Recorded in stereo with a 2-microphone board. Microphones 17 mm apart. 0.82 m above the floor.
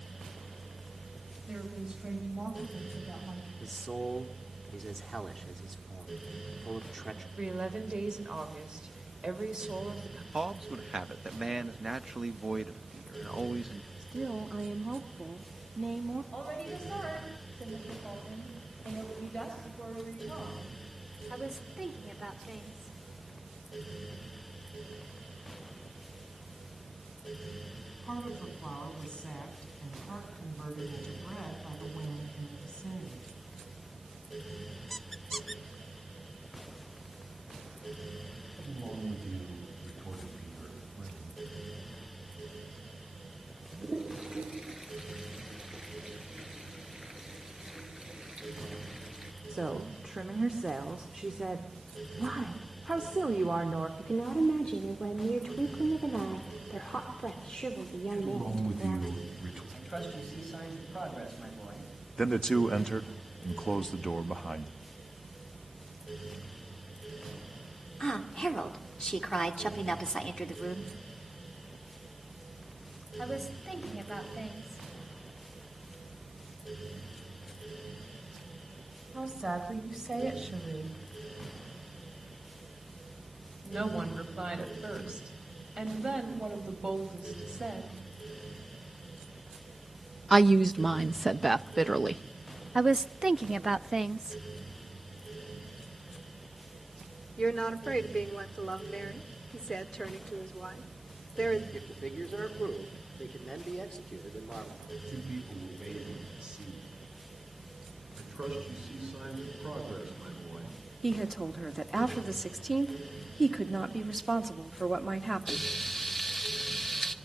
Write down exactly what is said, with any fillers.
There have been strange monsters about my... His soul is as hellish as his form, full of treachery. For eleven days in August, every soul of the... Hobbes would have it that man is naturally void of fear and always in... Still, I am hopeful. Nay, more... All ready to start, said Mister Fulton. I know what we dusk before we reach home. I was thinking about things. Part of her flour was sacked and part converted into bread by the wind in the vicinity. What's wrong with you? Retorted Peter. So, trimming her sails, she said, "Why, how silly you are, North. You cannot imagine that when mere twinkling of an eye, their hot breath shrivels the young man to the ground." I trust you see signs of progress, my boy. Then the two entered and closed the door behind them. "Ah, Harold," she cried, jumping up as I entered the room. I was thinking about things. How sadly you say it, Cherie. No one replied at first, and then one of the boldest said, "I used mine," said Beth bitterly. I was thinking about things. "You're not afraid of being left alone, Mary," he said, turning to his wife. "There is... If the figures are approved, they can then be executed in marble." Two people who made it to see. "I trust you see signs of progress, my boy." He had told her that after the sixteenth, he could not be responsible for what might happen.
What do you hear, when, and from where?
1.5 s a woman speaking: 75° right (ahead or behind), 5 m; by 3.5 s 55° right (ahead or behind), 6.5 m
3.6 s a man speaking: 10° left (ahead or behind), 2 m
7.4 s a woman speaking: 55° right (ahead or behind), 3.5 m
10.3 s a man speaking: 30° right (ahead or behind), 0.9 m
14.0 s a woman speaking: 40° right (ahead or behind), 1.4 m
16.3 s a woman speaking: 75° left (ahead or behind), 5 m
21.3 s a woman speaking: 25° right (ahead or behind), 3 m
28.0 s a woman speaking: 70° left (ahead or behind), 6.5 m
34.9 s a squeak: 15° left (ahead or behind), 0.6 m
38.5 s a man speaking: 10° right (ahead or behind), 4.5 m
43.7 s a toilet flushing: 70° right (ahead or behind), 3.5 m
49.5 s a woman speaking: 55° right (ahead or behind), 1.8 m
54.0 s a woman speaking: 75° left (ahead or behind), 2.5 m
58.1 s a man speaking: 55° right (ahead or behind), 6.5 m
59.7 s a man speaking: 30° left (ahead or behind), 6 m
62.2 s a man speaking: 45° left (ahead or behind), 1.5 m
68.0 s a woman speaking: 65° left (ahead or behind), 2.5 m
73.2 s a woman speaking: 10° left (ahead or behind), 4.5 m
79.1 s a woman speaking: 50° right (ahead or behind), 3.5 m
83.6 s a woman speaking: 75° right (ahead or behind), 5 m
90.3 s a woman speaking: 15° left (ahead or behind), 0.7 m
92.8 s a woman speaking: 40° right (ahead or behind), 0.6 m
97.4 s a woman speaking: 55° left (ahead or behind), 1.8 m
101.7 s a man speaking: 60° left (ahead or behind), 3 m
105.1 s a man speaking: 75° right (ahead or behind), 6.5 m
108.2 s a man speaking: 80° right, 8.5 m
111.0 s a woman speaking: 15° left (ahead or behind), 1.9 m
115.5 s frying: 25° left (ahead or behind), 1.1 m